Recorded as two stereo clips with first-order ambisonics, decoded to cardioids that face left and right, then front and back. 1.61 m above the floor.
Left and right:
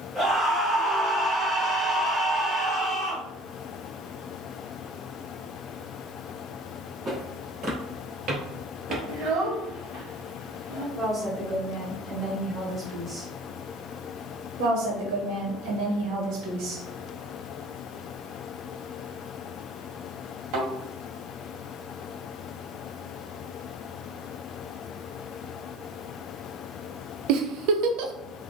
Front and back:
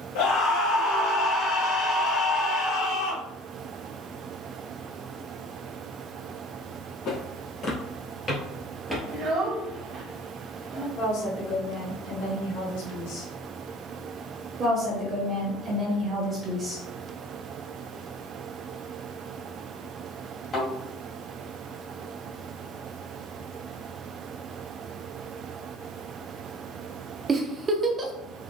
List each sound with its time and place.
0.1 s a scream: 5° right, 2 m; by 3.2 s 40° right, 3 m
7.0 s footsteps: 30° right, 2.5 m; by 9.0 s 95° right, 1.8 m
9.1 s a child speaking: 135° right, 1.6 m
10.9 s a woman speaking: 20° right, 2.5 m
14.6 s a woman speaking: 115° right, 1.5 m
20.5 s a thud: 65° right, 2.0 m
27.3 s a giggle: 110° right, 0.6 m